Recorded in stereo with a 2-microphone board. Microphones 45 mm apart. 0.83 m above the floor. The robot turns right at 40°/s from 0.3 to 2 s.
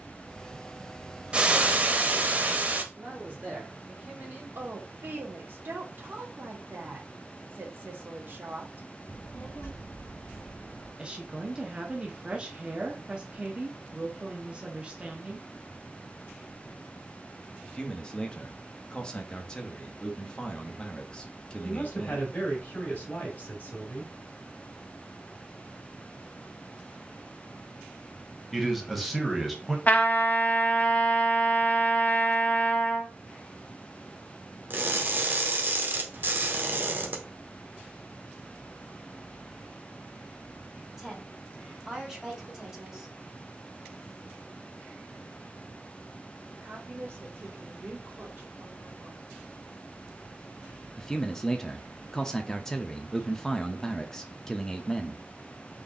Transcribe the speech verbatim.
And I was there. He came in. He... Oh, Felix, don't talk like that, said Cicely, shocked. Is she going to have any fresh hair? Asked Katie, willfully misunderstanding. A few minutes later, Cossack artillery opened fire on the barracks, killing eight men. You must have had a very curious life, said Sylvie. It is a serious point. ten. Irish baked potatoes. Happiness had taken a new clutch upon my heart. A few minutes later, Cossack artillery opened fire on the barracks, killing eight men.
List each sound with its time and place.
1.3 s frying: 25° right (ahead or behind), 0.7 m; by 2.8 s 35° right (ahead or behind), 0.7 m
2.9 s a man speaking: 50° right (ahead or behind), 1.8 m
4.5 s a woman speaking: 55° right (ahead or behind), 1.3 m
9.1 s a child speaking: 70° left (ahead or behind), 0.9 m
11.0 s a woman speaking: 20° right (ahead or behind), 0.7 m
17.6 s a man speaking: 15° left (ahead or behind), 0.8 m
21.6 s a man speaking: 40° left (ahead or behind), 2 m
28.5 s a man speaking: 5° left (ahead or behind), 1.1 m
29.9 s a trumpet: 40° left (ahead or behind), 0.7 m
34.7 s crushing: 50° right (ahead or behind), 1.0 m
41.0 s a woman speaking: 20° right (ahead or behind), 2.5 m
46.6 s a woman speaking: 70° right (ahead or behind), 2.5 m
51.0 s a man speaking: 15° left (ahead or behind), 0.5 m